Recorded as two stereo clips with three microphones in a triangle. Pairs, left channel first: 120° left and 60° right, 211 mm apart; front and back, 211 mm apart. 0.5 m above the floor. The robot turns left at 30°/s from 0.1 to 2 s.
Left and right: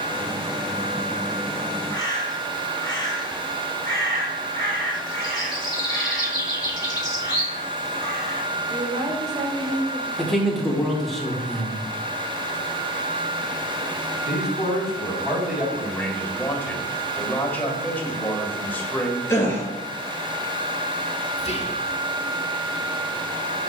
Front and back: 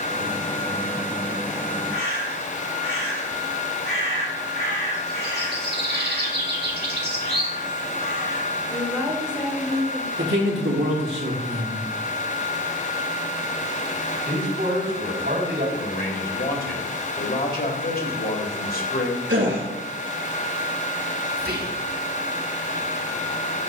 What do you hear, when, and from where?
1.9 s a bird: 170° right, 1.7 m; by 8.5 s 175° right, 1.7 m
8.7 s a woman speaking: 115° right, 2.5 m
10.2 s a man speaking: 150° right, 3 m
14.2 s a man speaking: 145° right, 3.5 m
15.8 s a man speaking: 40° left, 1.7 m
19.3 s a gasp: 160° right, 2 m
21.4 s whispering: 170° left, 1.3 m